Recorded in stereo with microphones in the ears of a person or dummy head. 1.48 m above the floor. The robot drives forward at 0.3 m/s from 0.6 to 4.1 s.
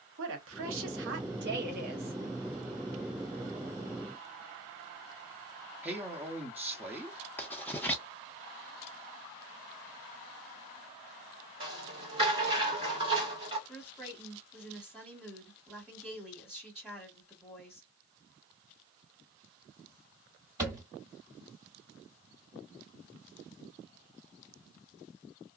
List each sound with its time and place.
0.2 s a woman speaking: 70° right (ahead or behind), 0.9 m; by 2.2 s 50° right (ahead or behind), 1.1 m
5.8 s a man speaking: 10° right (ahead or behind), 0.7 m
7.4 s writing: 10° left (ahead or behind), 0.5 m
11.6 s a rattle: 25° right (ahead or behind), 1.6 m
13.7 s a woman speaking: 5° right (ahead or behind), 1.9 m
20.6 s a thud: 15° right (ahead or behind), 2.5 m